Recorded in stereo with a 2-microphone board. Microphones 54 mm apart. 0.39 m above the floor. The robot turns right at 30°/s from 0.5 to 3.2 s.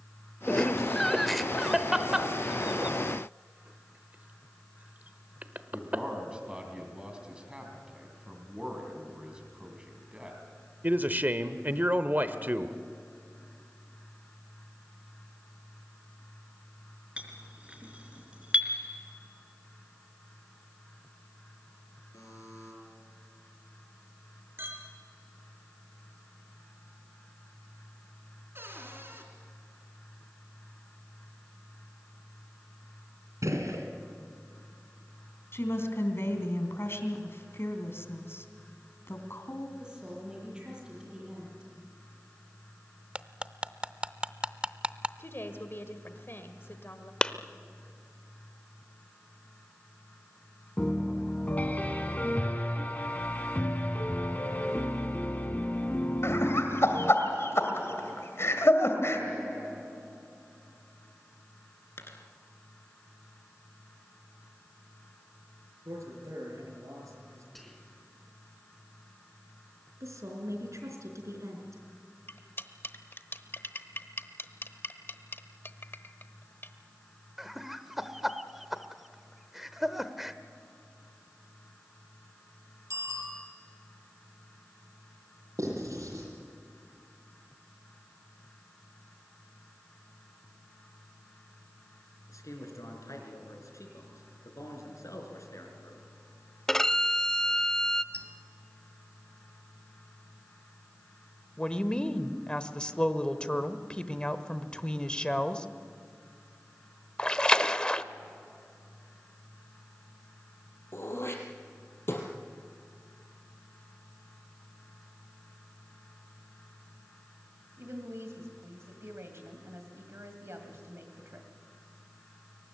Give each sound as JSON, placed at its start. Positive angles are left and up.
{"t": 0.5, "sound": "laughter", "side_deg": 20, "distance_m": 1.2}
{"t": 5.7, "sound": "a man speaking", "side_deg": -20, "distance_m": 3.5}
{"t": 10.8, "sound": "a man speaking", "side_deg": -35, "distance_m": 0.9}
{"t": 17.2, "sound": "a clink", "side_deg": -20, "distance_m": 4.5}
{"t": 22.1, "sound": "a buzzer", "side_deg": 80, "distance_m": 6.0}
{"t": 24.6, "sound": "a clink", "side_deg": -45, "distance_m": 4.0}
{"t": 28.6, "sound": "a cupboard door", "side_deg": -45, "distance_m": 3.0}
{"t": 33.4, "sound": "a gunshot", "side_deg": -75, "distance_m": 2.5}
{"t": 35.5, "sound": "a woman speaking", "side_deg": 50, "distance_m": 3.0}
{"t": 39.8, "sound": "a woman speaking", "side_deg": -15, "distance_m": 8.5}
{"t": 43.1, "sound": "cutlery clinking", "side_deg": -20, "distance_m": 0.6}
{"t": 45.2, "sound": "a woman speaking", "side_deg": 45, "distance_m": 1.7}
{"t": 47.2, "sound": "a clap", "side_deg": 20, "distance_m": 0.8}
{"t": 50.8, "sound": "a piano", "side_deg": 30, "distance_m": 1.9}
{"t": 56.2, "sound": "laughter", "side_deg": 55, "distance_m": 2.0}
{"t": 62.0, "sound": "a dropped coin", "side_deg": 50, "distance_m": 2.5}
{"t": 65.8, "sound": "a man speaking", "side_deg": -75, "distance_m": 7.0}
{"t": 67.5, "sound": "whispering", "side_deg": 5, "distance_m": 4.5}
{"t": 70.0, "sound": "a woman speaking", "side_deg": -70, "distance_m": 4.0}
{"t": 72.3, "sound": "cutlery clinking", "side_deg": 45, "distance_m": 1.0}
{"t": 77.4, "sound": "laughter", "side_deg": -5, "distance_m": 1.1}
{"t": 82.9, "sound": "a bicycle bell", "side_deg": -75, "distance_m": 7.0}
{"t": 85.6, "sound": "writing", "side_deg": -85, "distance_m": 10.0}
{"t": 92.3, "sound": "a man speaking", "side_deg": 75, "distance_m": 4.5}
{"t": 96.7, "sound": "a violin", "side_deg": 10, "distance_m": 0.6}
{"t": 98.1, "sound": "a squeak", "side_deg": 30, "distance_m": 1.4}
{"t": 101.6, "sound": "a woman speaking", "side_deg": 20, "distance_m": 1.1}
{"t": 107.2, "sound": "a splash", "side_deg": 15, "distance_m": 0.6}
{"t": 110.9, "sound": "throat clearing", "side_deg": 50, "distance_m": 3.0}
{"t": 117.8, "sound": "a woman speaking", "side_deg": -55, "distance_m": 2.0}